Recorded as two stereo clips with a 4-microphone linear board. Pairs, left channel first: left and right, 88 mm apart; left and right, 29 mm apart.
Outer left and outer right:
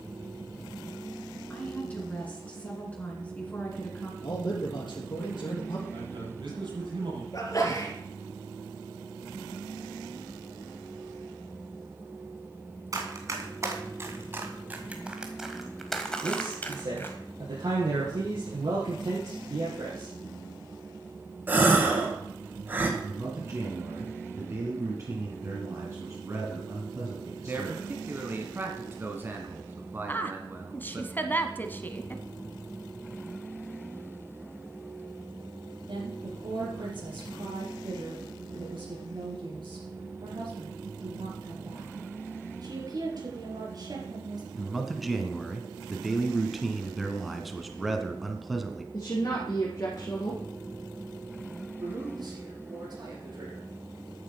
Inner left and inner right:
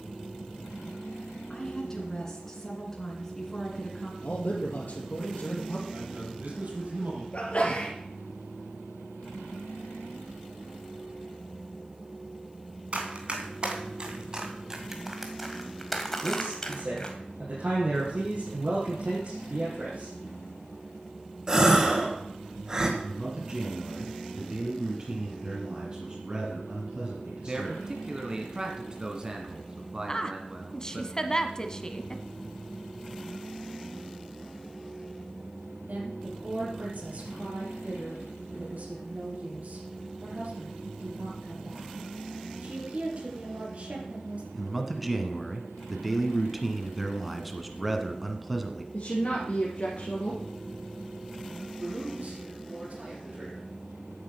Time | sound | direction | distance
1.5 | a woman speaking | 20° left (ahead or behind) | 2 m
4.2 | a man speaking | 60° left (ahead or behind) | 3 m
5.9 | a man speaking | 75° right (ahead or behind) | 6.5 m
7.3 | a sneeze | 45° left (ahead or behind) | 3.5 m
12.9 | running footsteps | 45° right (ahead or behind) | 4 m
16.2 | a man speaking | 55° right (ahead or behind) | 4.5 m
21.5 | a gasp | 25° right (ahead or behind) | 2 m
23.0 | a man speaking | 40° right (ahead or behind) | 2.5 m
27.5 | a man speaking | 25° right (ahead or behind) | 1.4 m
30.1 | a woman speaking | 25° left (ahead or behind) | 1.1 m
35.9 | a woman speaking | 75° right (ahead or behind) | 4.5 m
42.6 | a woman speaking | 55° right (ahead or behind) | 3.5 m
44.5 | a man speaking | centre (ahead or behind) | 1.5 m
48.9 | a woman speaking | 45° left (ahead or behind) | 2 m
51.8 | a man speaking | 60° right (ahead or behind) | 6 m